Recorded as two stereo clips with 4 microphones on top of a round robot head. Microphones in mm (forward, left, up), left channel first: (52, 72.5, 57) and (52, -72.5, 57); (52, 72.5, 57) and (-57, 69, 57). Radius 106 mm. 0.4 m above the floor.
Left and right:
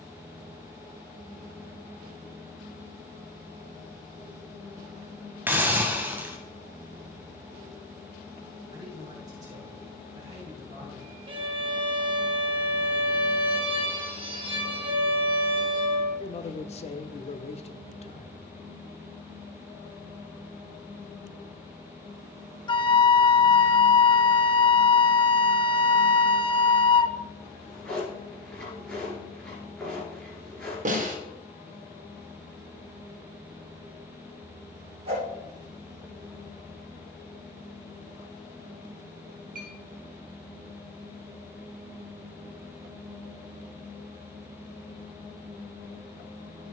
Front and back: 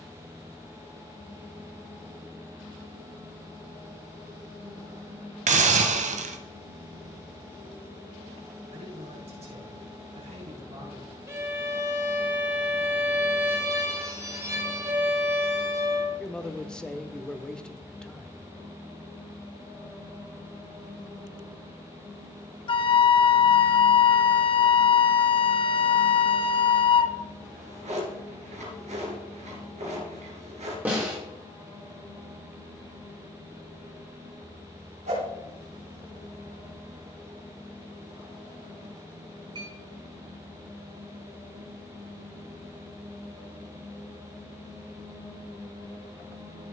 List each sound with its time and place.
5.5 s a hiss: 170° right, 0.8 m
8.7 s a man speaking: 155° right, 3.5 m
11.3 s a violin: 125° right, 1.9 m
16.2 s a man speaking: 80° left, 1.1 m
22.7 s a flute: 35° left, 0.9 m
27.4 s a drawer: 175° left, 3 m
30.9 s a snare drum: 105° right, 2.5 m
35.1 s a whoosh: 145° right, 5 m
39.5 s a clink: 120° right, 4 m